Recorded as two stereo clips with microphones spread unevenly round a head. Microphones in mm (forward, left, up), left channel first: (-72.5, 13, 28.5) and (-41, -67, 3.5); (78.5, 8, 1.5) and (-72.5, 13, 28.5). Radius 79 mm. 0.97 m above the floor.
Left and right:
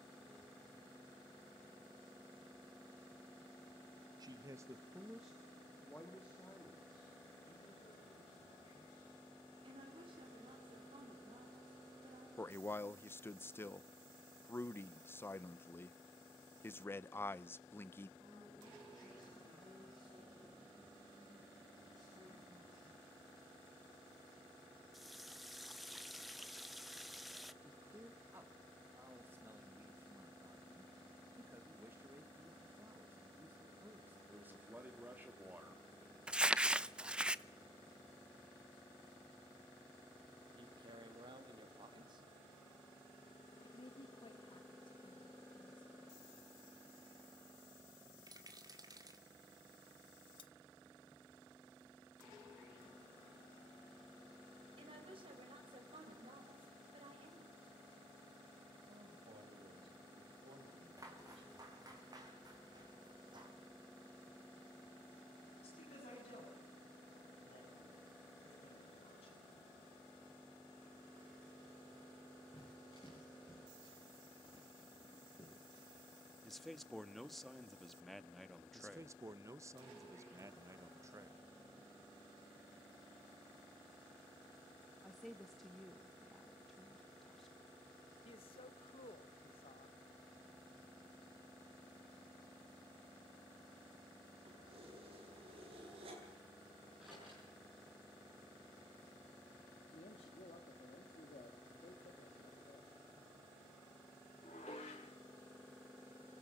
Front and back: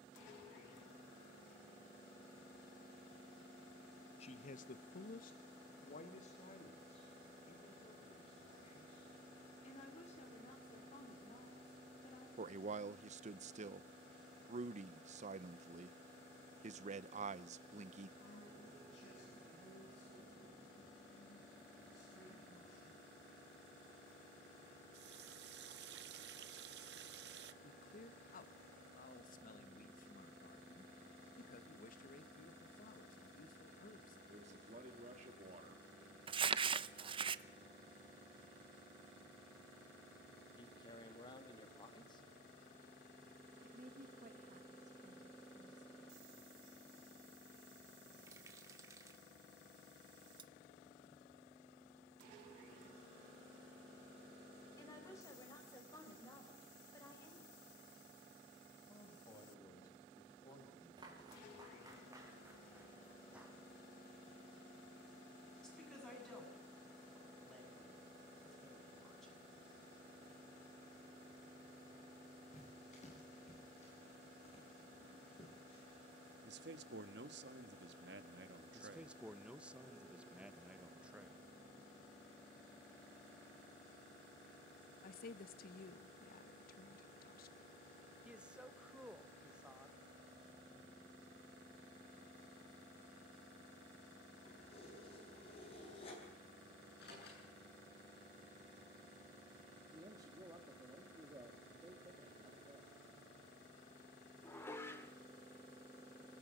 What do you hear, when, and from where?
4.2 s a man speaking: 40° right, 1.0 m; by 9.1 s 55° left, 4 m
9.6 s a woman speaking: 50° right, 3 m
12.4 s a man speaking: 175° right, 0.6 m
18.2 s a man speaking: 5° right, 8 m
24.9 s a running tap: 160° right, 0.8 m
27.6 s a man speaking: 10° right, 1.3 m
34.3 s a man speaking: 130° right, 2 m
36.3 s crumpling: 125° right, 0.6 m
40.6 s a man speaking: 60° right, 2 m
43.6 s a woman speaking: 140° left, 1.8 m
48.3 s a rattle: 110° right, 2 m
50.4 s cutlery clinking: 120° left, 0.9 m
54.8 s a woman speaking: 70° right, 5 m
58.9 s a man speaking: 70° right, 7 m
61.0 s footsteps: 120° right, 5 m; by 63.5 s 100° right, 3.5 m
65.6 s a woman speaking: 85° left, 8.5 m
72.5 s footsteps: 45° left, 9 m; by 76.3 s 55° left, 11 m
76.4 s a man speaking: 160° right, 1.3 m
78.7 s a man speaking: 90° right, 0.9 m
85.0 s a woman speaking: 20° left, 1.0 m
88.2 s a man speaking: 90° left, 1.0 m
94.5 s keys jangling: 60° right, 4.5 m
96.8 s a microwave: 20° left, 9 m
99.9 s a man speaking: 110° left, 1.6 m
104.4 s dishes clattering: 75° left, 2 m